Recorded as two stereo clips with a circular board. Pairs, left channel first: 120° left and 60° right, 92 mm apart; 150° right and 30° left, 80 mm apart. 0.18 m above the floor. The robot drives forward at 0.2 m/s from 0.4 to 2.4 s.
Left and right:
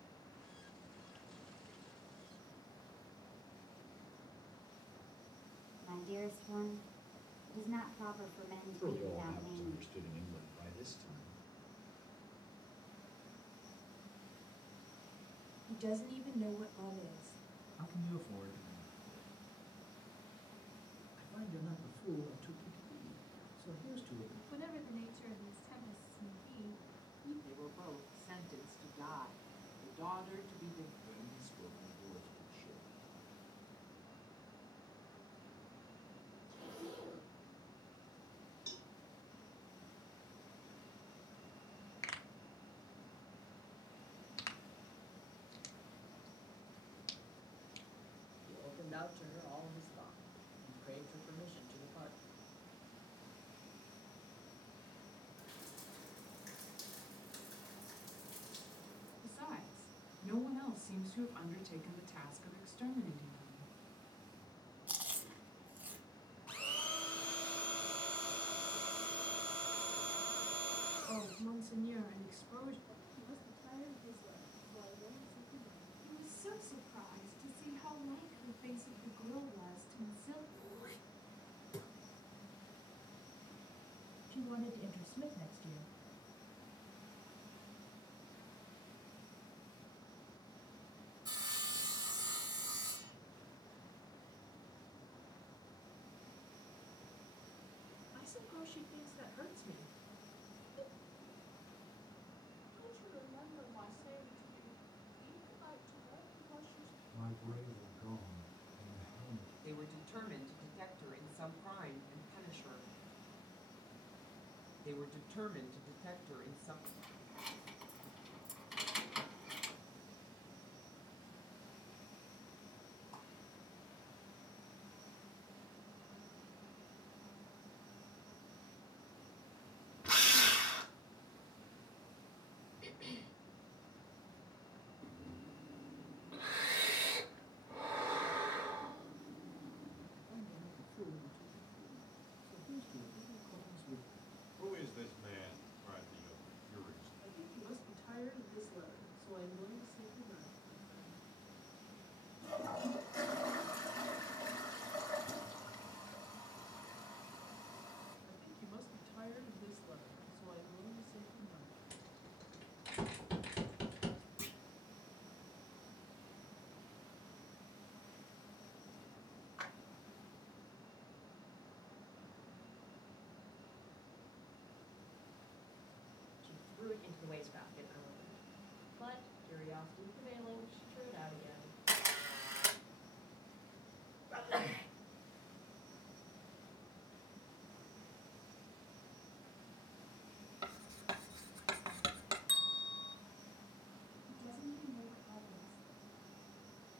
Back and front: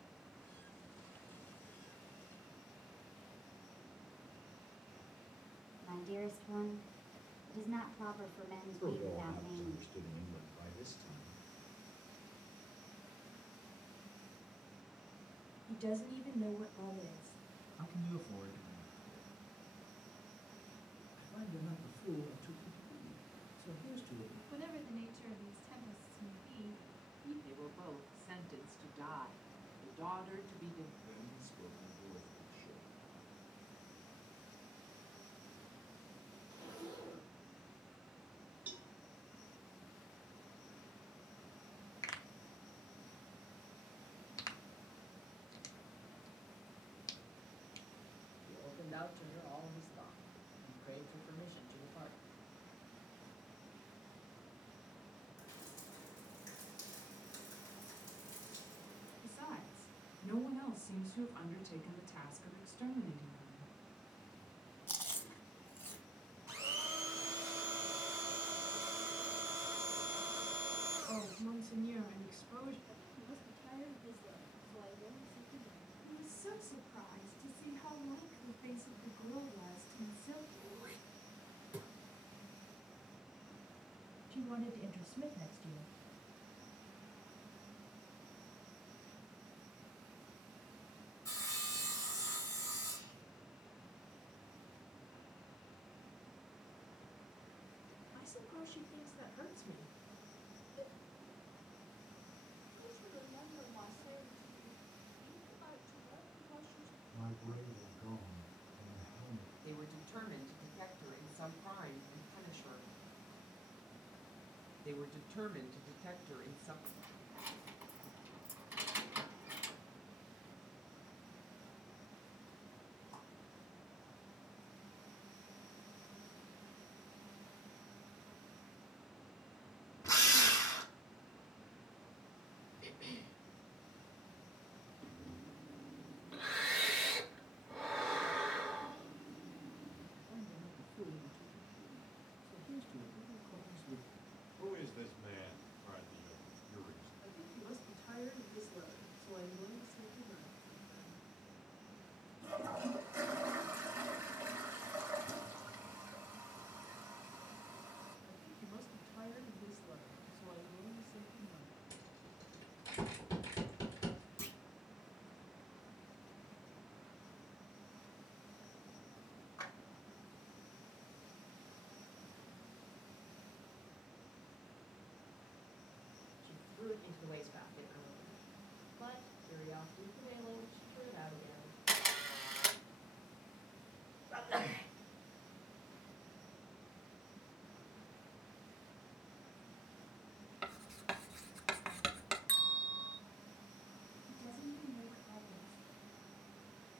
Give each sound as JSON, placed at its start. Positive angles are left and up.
{"t": 5.8, "sound": "a woman speaking", "azimuth_deg": -90, "distance_m": 1.2}
{"t": 8.8, "sound": "a man speaking", "azimuth_deg": -150, "distance_m": 2.5}
{"t": 15.7, "sound": "a woman speaking", "azimuth_deg": -140, "distance_m": 1.0}
{"t": 17.8, "sound": "a man speaking", "azimuth_deg": 140, "distance_m": 1.3}
{"t": 21.2, "sound": "a man speaking", "azimuth_deg": -175, "distance_m": 2.5}
{"t": 24.5, "sound": "a woman speaking", "azimuth_deg": 95, "distance_m": 1.2}
{"t": 27.4, "sound": "a woman speaking", "azimuth_deg": -80, "distance_m": 1.5}
{"t": 31.0, "sound": "a man speaking", "azimuth_deg": -140, "distance_m": 1.8}
{"t": 36.5, "sound": "a zipper", "azimuth_deg": -165, "distance_m": 2.5}
{"t": 38.7, "sound": "a cowbell", "azimuth_deg": -30, "distance_m": 0.5}
{"t": 42.0, "sound": "a pop", "azimuth_deg": 170, "distance_m": 0.5}
{"t": 48.5, "sound": "a man speaking", "azimuth_deg": 180, "distance_m": 2.5}
{"t": 55.4, "sound": "dripping", "azimuth_deg": -150, "distance_m": 2.0}
{"t": 59.2, "sound": "a woman speaking", "azimuth_deg": -170, "distance_m": 1.7}
{"t": 64.9, "sound": "chewing", "azimuth_deg": -115, "distance_m": 0.6}
{"t": 66.5, "sound": "a blender", "azimuth_deg": 60, "distance_m": 0.8}
{"t": 71.1, "sound": "a woman speaking", "azimuth_deg": 140, "distance_m": 1.3}
{"t": 72.9, "sound": "a woman speaking", "azimuth_deg": -45, "distance_m": 1.4}
{"t": 76.0, "sound": "a woman speaking", "azimuth_deg": -140, "distance_m": 1.7}
{"t": 80.5, "sound": "throat clearing", "azimuth_deg": 90, "distance_m": 0.7}
{"t": 84.3, "sound": "a woman speaking", "azimuth_deg": 105, "distance_m": 1.5}
{"t": 91.2, "sound": "sawing", "azimuth_deg": -105, "distance_m": 1.3}
{"t": 98.1, "sound": "a woman speaking", "azimuth_deg": -175, "distance_m": 2.5}
{"t": 100.8, "sound": "a cowbell", "azimuth_deg": 145, "distance_m": 0.9}
{"t": 102.7, "sound": "a woman speaking", "azimuth_deg": -125, "distance_m": 1.9}
{"t": 107.1, "sound": "a man speaking", "azimuth_deg": -135, "distance_m": 2.5}
{"t": 109.6, "sound": "a woman speaking", "azimuth_deg": -140, "distance_m": 2.5}
{"t": 114.8, "sound": "a woman speaking", "azimuth_deg": 145, "distance_m": 1.4}
{"t": 116.8, "sound": "keys jangling", "azimuth_deg": 20, "distance_m": 0.7}
{"t": 123.1, "sound": "a clap", "azimuth_deg": -160, "distance_m": 3.0}
{"t": 130.0, "sound": "a drill", "azimuth_deg": -170, "distance_m": 0.8}
{"t": 132.8, "sound": "a cough", "azimuth_deg": -175, "distance_m": 1.3}
{"t": 135.0, "sound": "breathing", "azimuth_deg": -65, "distance_m": 1.2}
{"t": 140.2, "sound": "a man speaking", "azimuth_deg": -55, "distance_m": 1.2}
{"t": 144.6, "sound": "a man speaking", "azimuth_deg": -165, "distance_m": 1.2}
{"t": 147.2, "sound": "a woman speaking", "azimuth_deg": -125, "distance_m": 2.0}
{"t": 152.4, "sound": "a toilet flushing", "azimuth_deg": 85, "distance_m": 0.7}
{"t": 158.3, "sound": "a woman speaking", "azimuth_deg": -115, "distance_m": 1.0}
{"t": 161.9, "sound": "a rattle", "azimuth_deg": -155, "distance_m": 3.0}
{"t": 164.4, "sound": "a clunk", "azimuth_deg": -110, "distance_m": 0.6}
{"t": 169.6, "sound": "a clap", "azimuth_deg": -145, "distance_m": 1.6}
{"t": 176.4, "sound": "a woman speaking", "azimuth_deg": -155, "distance_m": 2.5}
{"t": 181.9, "sound": "a camera shutter", "azimuth_deg": -70, "distance_m": 0.8}
{"t": 184.3, "sound": "a sneeze", "azimuth_deg": -20, "distance_m": 1.1}
{"t": 190.6, "sound": "writing", "azimuth_deg": -55, "distance_m": 0.6}
{"t": 192.5, "sound": "a bell", "azimuth_deg": 145, "distance_m": 0.7}
{"t": 194.3, "sound": "a woman speaking", "azimuth_deg": -100, "distance_m": 2.0}